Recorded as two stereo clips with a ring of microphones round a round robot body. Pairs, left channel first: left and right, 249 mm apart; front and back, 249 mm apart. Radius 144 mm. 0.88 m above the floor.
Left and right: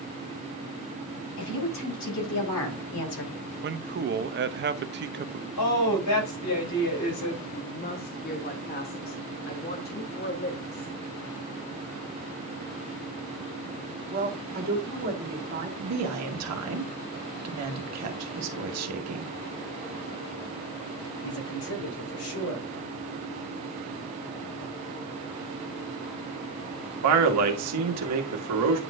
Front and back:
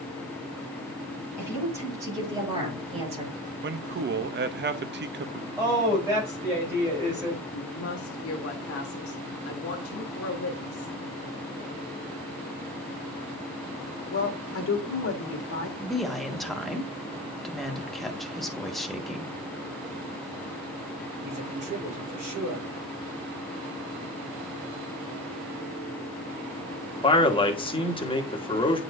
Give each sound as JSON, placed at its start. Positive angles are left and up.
{"t": 1.4, "sound": "a woman speaking", "azimuth_deg": 100, "distance_m": 5.0}
{"t": 3.6, "sound": "a man speaking", "azimuth_deg": -135, "distance_m": 0.8}
{"t": 5.6, "sound": "a woman speaking", "azimuth_deg": 100, "distance_m": 4.5}
{"t": 7.5, "sound": "a woman speaking", "azimuth_deg": 35, "distance_m": 1.2}
{"t": 14.1, "sound": "a woman speaking", "azimuth_deg": -35, "distance_m": 1.8}
{"t": 15.8, "sound": "a woman speaking", "azimuth_deg": -90, "distance_m": 1.5}
{"t": 21.2, "sound": "a man speaking", "azimuth_deg": 115, "distance_m": 3.5}
{"t": 27.0, "sound": "a man speaking", "azimuth_deg": -70, "distance_m": 1.4}